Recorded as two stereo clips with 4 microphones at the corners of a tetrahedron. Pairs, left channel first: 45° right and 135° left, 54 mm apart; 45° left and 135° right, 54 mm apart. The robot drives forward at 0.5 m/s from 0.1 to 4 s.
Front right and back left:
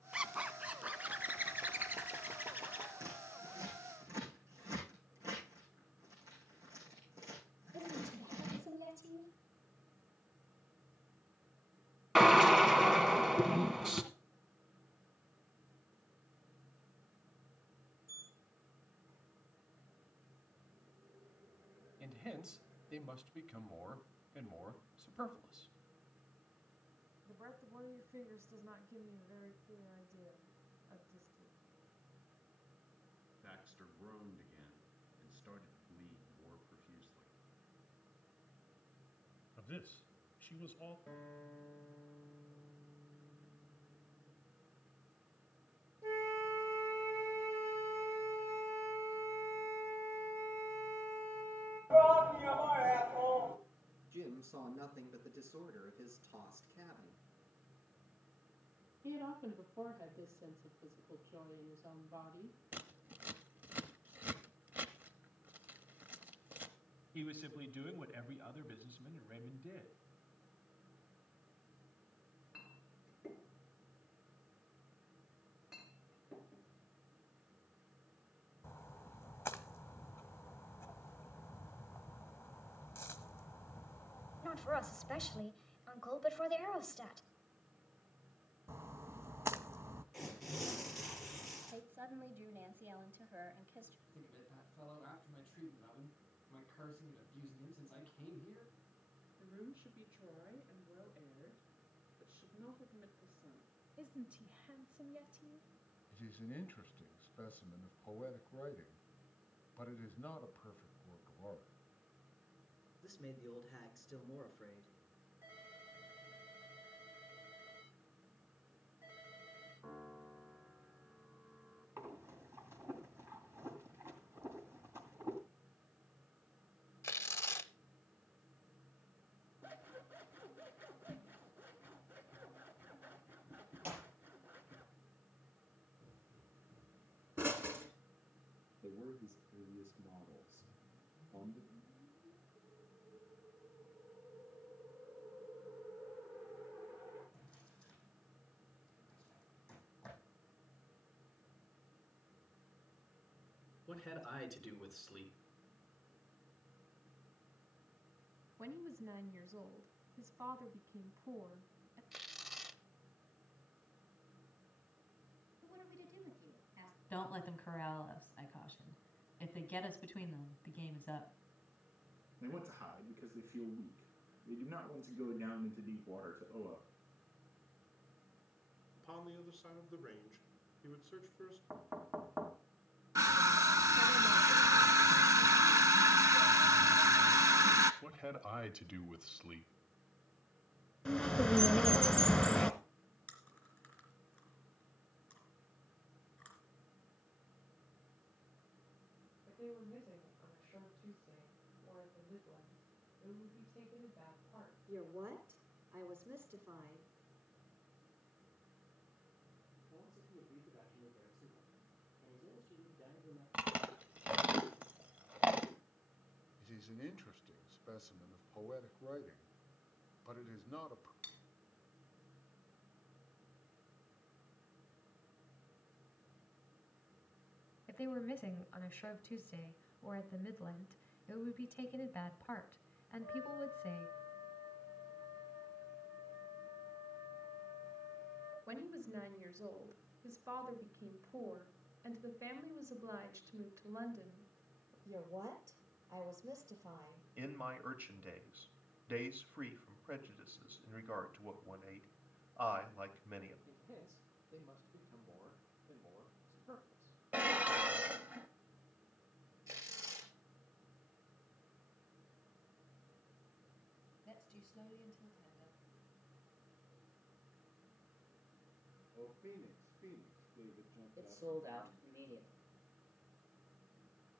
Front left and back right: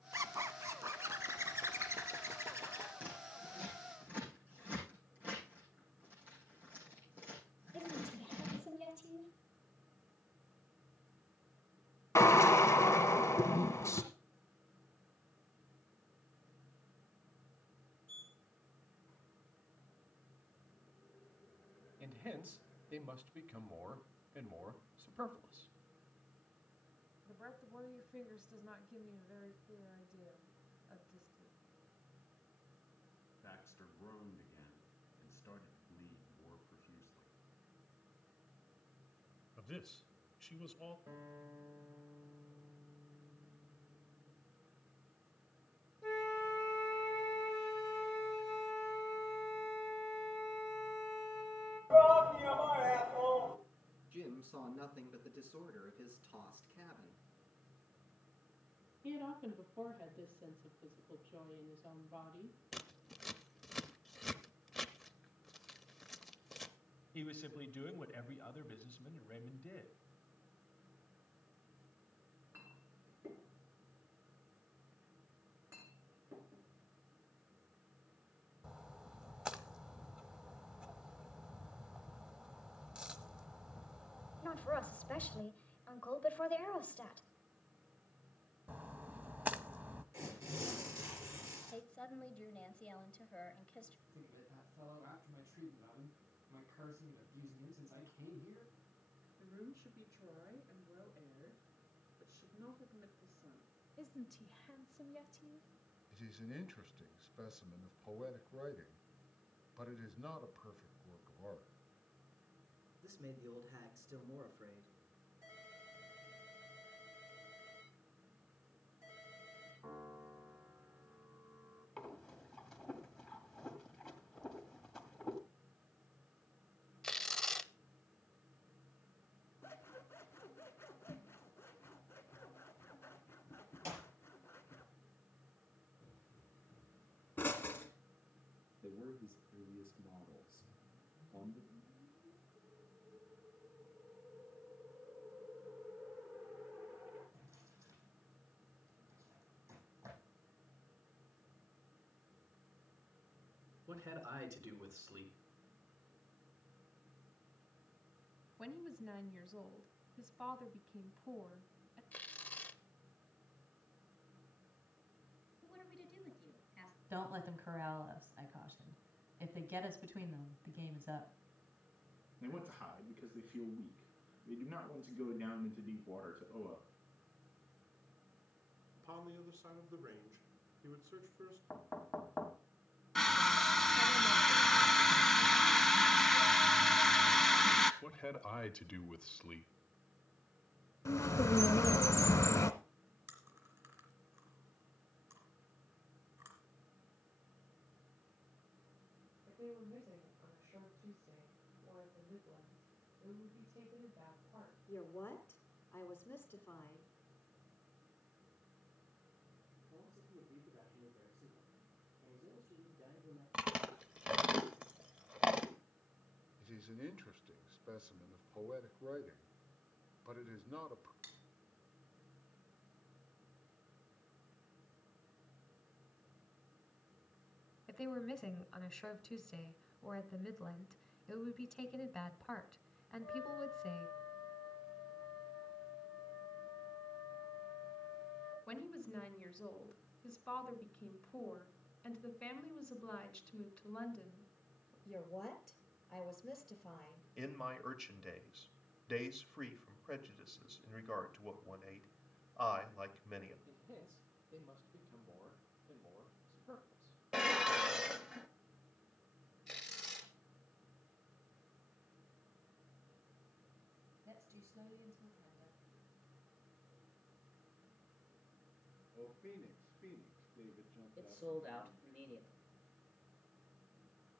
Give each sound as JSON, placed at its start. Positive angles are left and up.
{"t": 0.1, "sound": "a zipper", "azimuth_deg": -155, "distance_m": 0.5}
{"t": 3.0, "sound": "scissors", "azimuth_deg": 170, "distance_m": 7.5}
{"t": 7.7, "sound": "a woman speaking", "azimuth_deg": 145, "distance_m": 8.0}
{"t": 12.2, "sound": "a drill", "azimuth_deg": 50, "distance_m": 1.7}
{"t": 18.1, "sound": "a sliding door", "azimuth_deg": 110, "distance_m": 3.0}
{"t": 22.0, "sound": "a man speaking", "azimuth_deg": -160, "distance_m": 1.5}
{"t": 27.2, "sound": "a woman speaking", "azimuth_deg": 150, "distance_m": 1.9}
{"t": 33.4, "sound": "a man speaking", "azimuth_deg": 75, "distance_m": 2.0}
{"t": 39.6, "sound": "a man speaking", "azimuth_deg": -30, "distance_m": 1.1}
{"t": 41.1, "sound": "a guitar", "azimuth_deg": -125, "distance_m": 3.5}
{"t": 46.0, "sound": "a flute", "azimuth_deg": 130, "distance_m": 4.5}
{"t": 51.9, "sound": "a shout", "azimuth_deg": 175, "distance_m": 2.0}
{"t": 54.1, "sound": "a man speaking", "azimuth_deg": 165, "distance_m": 3.5}
{"t": 59.0, "sound": "a woman speaking", "azimuth_deg": 170, "distance_m": 6.5}
{"t": 62.7, "sound": "scissors", "azimuth_deg": 125, "distance_m": 0.7}
{"t": 67.1, "sound": "a man speaking", "azimuth_deg": 95, "distance_m": 1.8}
{"t": 72.5, "sound": "a clink", "azimuth_deg": -145, "distance_m": 2.5}
{"t": 78.6, "sound": "a splash", "azimuth_deg": -70, "distance_m": 0.9}
{"t": 84.4, "sound": "a woman speaking", "azimuth_deg": 30, "distance_m": 1.1}
{"t": 88.7, "sound": "a splash", "azimuth_deg": 165, "distance_m": 0.6}
{"t": 90.1, "sound": "tearing paper", "azimuth_deg": -135, "distance_m": 4.0}
{"t": 91.7, "sound": "a woman speaking", "azimuth_deg": 105, "distance_m": 1.4}
{"t": 94.1, "sound": "a man speaking", "azimuth_deg": -120, "distance_m": 10.0}
{"t": 99.4, "sound": "a woman speaking", "azimuth_deg": -165, "distance_m": 5.0}
{"t": 104.0, "sound": "a woman speaking", "azimuth_deg": 125, "distance_m": 0.9}
{"t": 106.1, "sound": "a man speaking", "azimuth_deg": -60, "distance_m": 1.0}
{"t": 113.0, "sound": "a man speaking", "azimuth_deg": -135, "distance_m": 3.0}
{"t": 115.4, "sound": "a ringtone", "azimuth_deg": -170, "distance_m": 9.5}
{"t": 119.8, "sound": "a piano", "azimuth_deg": -165, "distance_m": 2.5}
{"t": 122.0, "sound": "breathing", "azimuth_deg": 125, "distance_m": 2.0}
{"t": 127.0, "sound": "tearing paper", "azimuth_deg": -35, "distance_m": 0.6}
{"t": 129.6, "sound": "scissors", "azimuth_deg": 85, "distance_m": 1.6}
{"t": 133.8, "sound": "a clap", "azimuth_deg": -170, "distance_m": 6.5}
{"t": 136.0, "sound": "a pop", "azimuth_deg": 95, "distance_m": 1.9}
{"t": 138.8, "sound": "a man speaking", "azimuth_deg": 180, "distance_m": 5.0}
{"t": 140.6, "sound": "a whoosh", "azimuth_deg": -175, "distance_m": 7.5}
{"t": 147.3, "sound": "a drawer", "azimuth_deg": -120, "distance_m": 6.5}
{"t": 153.9, "sound": "a man speaking", "azimuth_deg": -135, "distance_m": 4.0}
{"t": 158.6, "sound": "a woman speaking", "azimuth_deg": 145, "distance_m": 1.9}
{"t": 162.1, "sound": "tearing paper", "azimuth_deg": 50, "distance_m": 0.6}
{"t": 165.6, "sound": "a woman speaking", "azimuth_deg": 135, "distance_m": 5.5}
{"t": 167.1, "sound": "a woman speaking", "azimuth_deg": -100, "distance_m": 1.8}
{"t": 172.4, "sound": "a man speaking", "azimuth_deg": 165, "distance_m": 3.5}
{"t": 179.0, "sound": "a man speaking", "azimuth_deg": -135, "distance_m": 3.5}
{"t": 181.7, "sound": "knocking", "azimuth_deg": 95, "distance_m": 1.8}
{"t": 183.2, "sound": "crushing", "azimuth_deg": 125, "distance_m": 0.6}
{"t": 188.0, "sound": "a man speaking", "azimuth_deg": 85, "distance_m": 0.9}
{"t": 191.1, "sound": "a bird", "azimuth_deg": 30, "distance_m": 0.7}
{"t": 193.3, "sound": "chewing", "azimuth_deg": -115, "distance_m": 3.0}
{"t": 199.5, "sound": "a woman speaking", "azimuth_deg": -130, "distance_m": 8.0}
{"t": 204.9, "sound": "a woman speaking", "azimuth_deg": 100, "distance_m": 2.5}
{"t": 209.9, "sound": "a man speaking", "azimuth_deg": -145, "distance_m": 5.5}
{"t": 213.5, "sound": "chewing", "azimuth_deg": 170, "distance_m": 1.1}
{"t": 216.6, "sound": "a man speaking", "azimuth_deg": -135, "distance_m": 1.0}
{"t": 221.2, "sound": "cutlery clinking", "azimuth_deg": -105, "distance_m": 1.5}
{"t": 227.9, "sound": "a woman speaking", "azimuth_deg": -40, "distance_m": 1.1}
{"t": 233.2, "sound": "a flute", "azimuth_deg": 135, "distance_m": 2.5}
{"t": 238.7, "sound": "a woman speaking", "azimuth_deg": 115, "distance_m": 3.5}
{"t": 245.1, "sound": "a woman speaking", "azimuth_deg": 135, "distance_m": 5.0}
{"t": 247.4, "sound": "a man speaking", "azimuth_deg": 145, "distance_m": 1.5}
{"t": 253.7, "sound": "a man speaking", "azimuth_deg": 180, "distance_m": 8.0}
{"t": 257.3, "sound": "dishes clattering", "azimuth_deg": 155, "distance_m": 0.8}
{"t": 259.7, "sound": "tearing paper", "azimuth_deg": 130, "distance_m": 4.5}
{"t": 264.2, "sound": "a woman speaking", "azimuth_deg": -125, "distance_m": 5.5}
{"t": 269.1, "sound": "a man speaking", "azimuth_deg": 165, "distance_m": 6.0}
{"t": 271.2, "sound": "a man speaking", "azimuth_deg": 165, "distance_m": 6.5}